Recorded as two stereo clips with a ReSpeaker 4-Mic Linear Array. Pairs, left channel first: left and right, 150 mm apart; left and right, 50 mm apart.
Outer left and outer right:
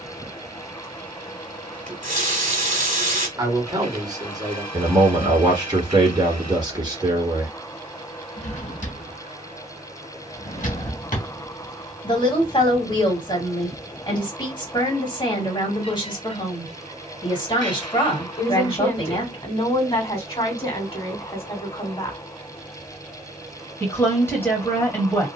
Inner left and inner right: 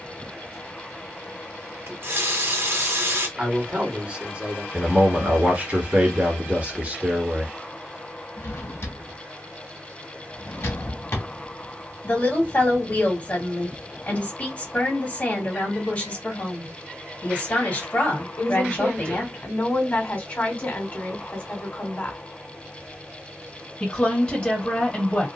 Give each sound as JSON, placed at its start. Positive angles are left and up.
{"t": 1.9, "sound": "a running tap", "side_deg": -60, "distance_m": 1.4}
{"t": 3.4, "sound": "a man speaking", "side_deg": -25, "distance_m": 1.4}
{"t": 4.7, "sound": "a man speaking", "side_deg": -30, "distance_m": 1.5}
{"t": 8.4, "sound": "a drawer", "side_deg": 55, "distance_m": 1.2}
{"t": 12.0, "sound": "a woman speaking", "side_deg": 30, "distance_m": 2.0}
{"t": 18.4, "sound": "a woman speaking", "side_deg": 35, "distance_m": 1.3}
{"t": 23.8, "sound": "a woman speaking", "side_deg": 15, "distance_m": 1.8}